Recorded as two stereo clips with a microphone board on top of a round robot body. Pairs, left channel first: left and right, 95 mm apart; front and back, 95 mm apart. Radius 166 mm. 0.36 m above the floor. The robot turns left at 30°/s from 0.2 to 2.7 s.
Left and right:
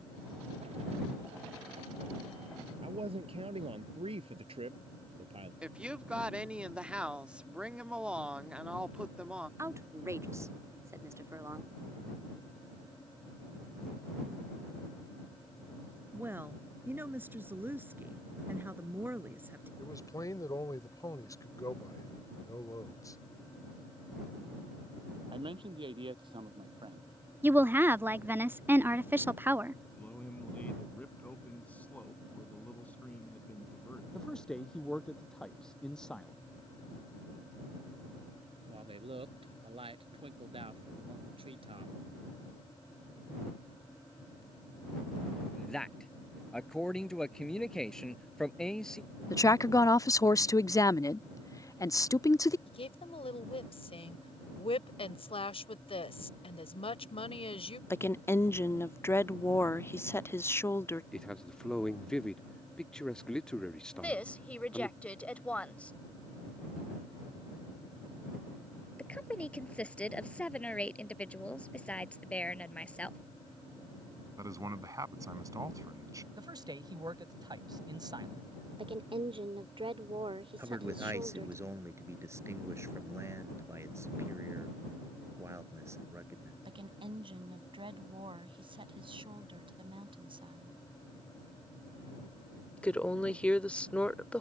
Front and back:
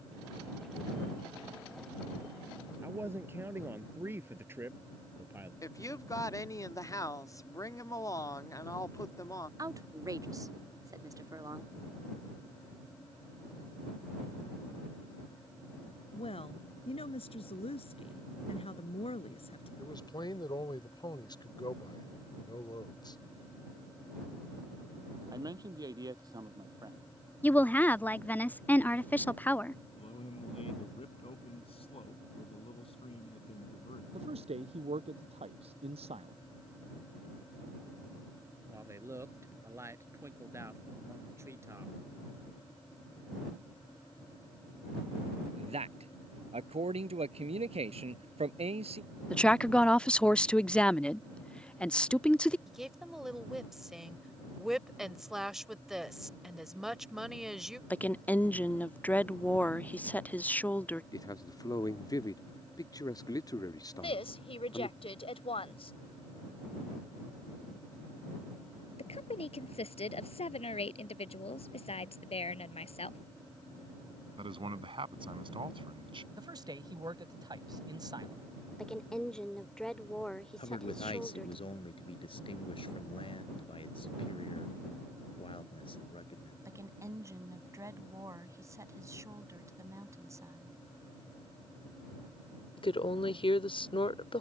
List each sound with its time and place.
2.8 s a man speaking: 110° right
5.6 s a woman speaking: 20° right
9.6 s a woman speaking: 140° right
16.1 s a woman speaking: 20° right
19.8 s a man speaking: 40° left
25.3 s a man speaking: 125° right
27.4 s a woman speaking: 50° right
30.0 s a man speaking: 15° left
34.1 s a man speaking: 175° left
38.7 s a man speaking: 115° right
45.6 s a man speaking: 175° left
49.3 s a woman speaking: 75° left
52.7 s a woman speaking: 95° left
57.9 s a woman speaking: 55° left
61.1 s a man speaking: 10° left
63.9 s a woman speaking: 15° left
69.0 s a woman speaking: 10° left
74.4 s a man speaking: 145° right
76.4 s a man speaking: 135° right
78.8 s a woman speaking: 80° right
80.6 s a man speaking: 30° right
86.7 s a woman speaking: 120° right
92.8 s a woman speaking: 10° left